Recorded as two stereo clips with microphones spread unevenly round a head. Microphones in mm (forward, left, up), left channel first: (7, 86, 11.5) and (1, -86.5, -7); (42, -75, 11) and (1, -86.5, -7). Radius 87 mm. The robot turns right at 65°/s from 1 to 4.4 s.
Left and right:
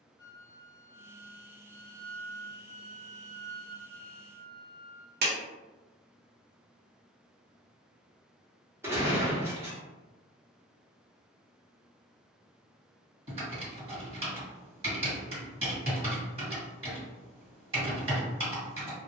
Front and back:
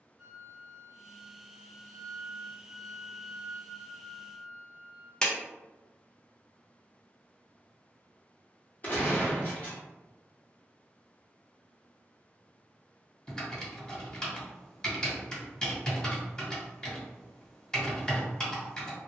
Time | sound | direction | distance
0.2 | a flute | 90° right | 0.9 m
5.2 | a clap | 65° right | 0.8 m
8.8 | a gunshot | 15° right | 1.2 m
13.3 | typing on a keyboard | 35° right | 1.8 m